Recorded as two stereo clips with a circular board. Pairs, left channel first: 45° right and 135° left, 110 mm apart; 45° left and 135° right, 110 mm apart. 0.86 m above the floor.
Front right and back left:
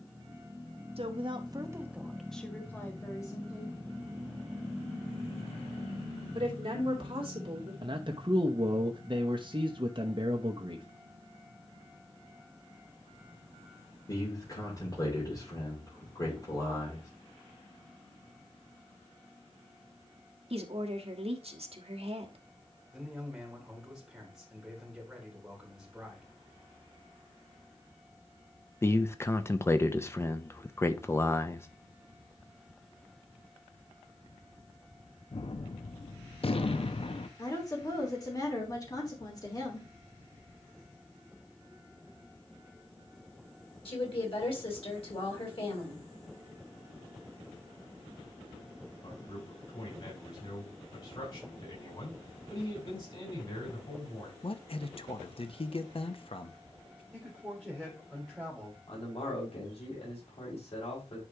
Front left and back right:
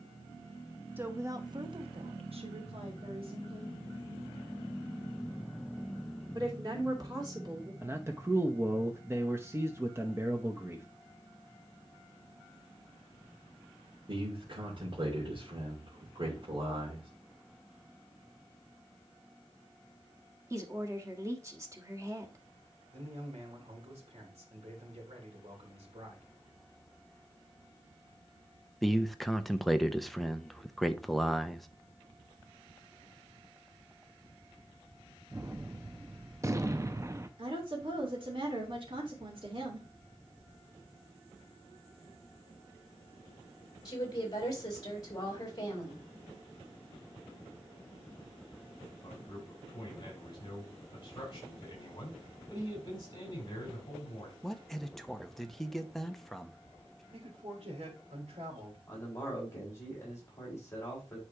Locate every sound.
1.0 s a woman speaking: 155° left, 1.2 m; by 3.8 s 100° right, 2.5 m
6.3 s a woman speaking: 175° left, 3 m
7.8 s a man speaking: 165° left, 0.8 m
14.1 s a man speaking: 100° right, 3 m
20.5 s a woman speaking: 165° left, 1.4 m
22.9 s a man speaking: 140° right, 3.5 m
28.8 s a man speaking: 45° right, 0.6 m
35.3 s a gunshot: 75° right, 0.6 m
37.4 s a woman speaking: 100° right, 3 m
43.9 s a woman speaking: 10° right, 4 m
49.0 s a man speaking: 5° right, 5.5 m
54.4 s a man speaking: 40° right, 0.7 m
57.1 s a man speaking: 130° right, 3 m
58.9 s a man speaking: 20° right, 4.5 m